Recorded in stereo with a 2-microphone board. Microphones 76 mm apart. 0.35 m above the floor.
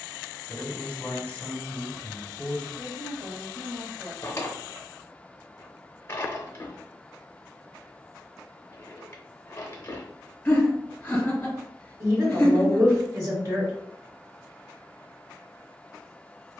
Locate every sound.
0.5 s a man speaking: 20° left (ahead or behind), 0.9 m
2.8 s a woman speaking: 40° right (ahead or behind), 1.5 m
4.2 s a drawer: 35° left (ahead or behind), 0.6 m
10.4 s laughter: 20° left (ahead or behind), 1.4 m
12.0 s a woman speaking: 45° right (ahead or behind), 1.5 m